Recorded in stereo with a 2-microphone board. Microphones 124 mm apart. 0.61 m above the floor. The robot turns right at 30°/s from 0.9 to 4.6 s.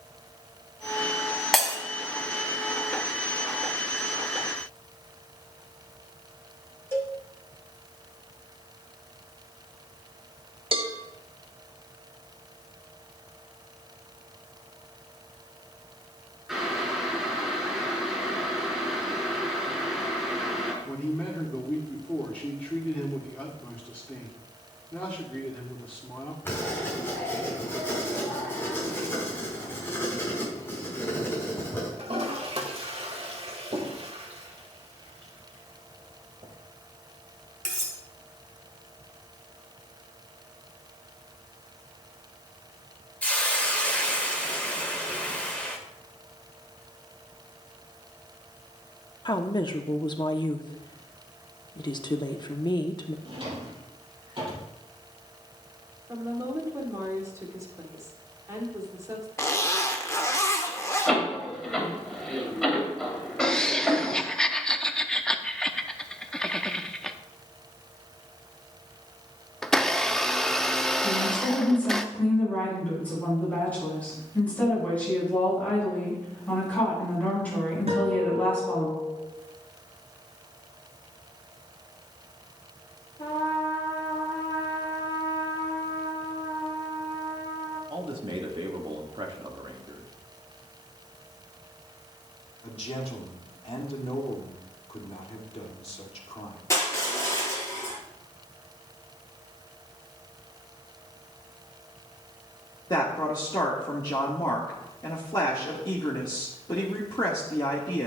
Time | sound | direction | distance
1.5 | breaking glass | centre (ahead or behind) | 1.7 m
6.9 | a cowbell | 20° left (ahead or behind) | 1.7 m
10.7 | a cowbell | 45° right (ahead or behind) | 1.1 m
16.5 | boiling | 5° right (ahead or behind) | 2.5 m
20.8 | a man speaking | 15° left (ahead or behind) | 1.8 m
26.4 | writing | 20° left (ahead or behind) | 3.5 m
32.0 | a toilet flushing | 55° right (ahead or behind) | 2 m
37.6 | cutlery clinking | 80° right | 1.5 m
43.2 | a hiss | 10° left (ahead or behind) | 1.4 m
49.2 | a woman speaking | 35° left (ahead or behind) | 0.8 m
53.2 | a drawer | 45° right (ahead or behind) | 4 m
56.1 | a woman speaking | 25° right (ahead or behind) | 2 m
59.4 | a zipper | 25° left (ahead or behind) | 0.9 m
61.1 | a door slam | 5° left (ahead or behind) | 3 m
63.4 | laughter | 5° left (ahead or behind) | 0.6 m
69.6 | a blender | 5° left (ahead or behind) | 0.5 m
71.0 | a woman speaking | 10° left (ahead or behind) | 5 m
77.9 | a guitar | 60° right (ahead or behind) | 5 m
83.2 | a trumpet | 40° left (ahead or behind) | 2.5 m
87.9 | a man speaking | 45° right (ahead or behind) | 1.4 m
92.6 | a man speaking | 50° left (ahead or behind) | 1.7 m
96.7 | crushing | 25° left (ahead or behind) | 5 m
102.9 | a man speaking | 35° left (ahead or behind) | 1.4 m